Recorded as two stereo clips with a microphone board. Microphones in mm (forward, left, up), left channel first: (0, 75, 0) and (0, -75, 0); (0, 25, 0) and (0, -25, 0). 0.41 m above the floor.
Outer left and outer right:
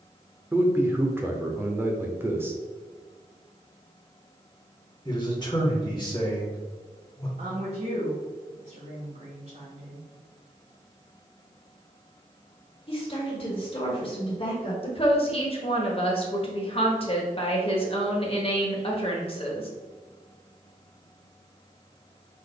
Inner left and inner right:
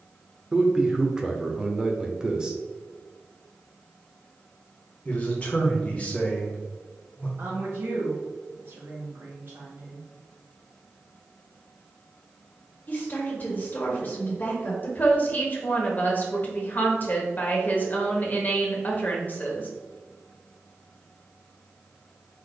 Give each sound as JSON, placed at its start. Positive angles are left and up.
{"t": 0.5, "sound": "a man speaking", "side_deg": -15, "distance_m": 0.7}
{"t": 5.0, "sound": "a man speaking", "side_deg": 30, "distance_m": 1.3}
{"t": 7.4, "sound": "a woman speaking", "side_deg": -55, "distance_m": 1.8}
{"t": 12.9, "sound": "a woman speaking", "side_deg": 35, "distance_m": 1.8}
{"t": 14.8, "sound": "a woman speaking", "side_deg": 40, "distance_m": 1.1}